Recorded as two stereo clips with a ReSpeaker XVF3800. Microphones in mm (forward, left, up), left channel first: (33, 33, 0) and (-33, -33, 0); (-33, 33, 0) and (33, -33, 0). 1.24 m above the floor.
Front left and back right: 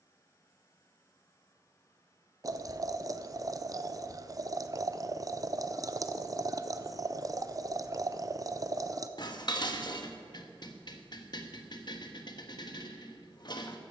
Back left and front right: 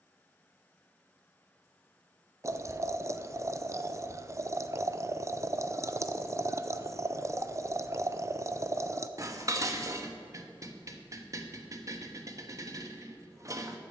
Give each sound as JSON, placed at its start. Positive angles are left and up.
{"t": 2.4, "sound": "boiling", "azimuth_deg": -95, "distance_m": 0.6}
{"t": 9.2, "sound": "dishes clattering", "azimuth_deg": 10, "distance_m": 1.0}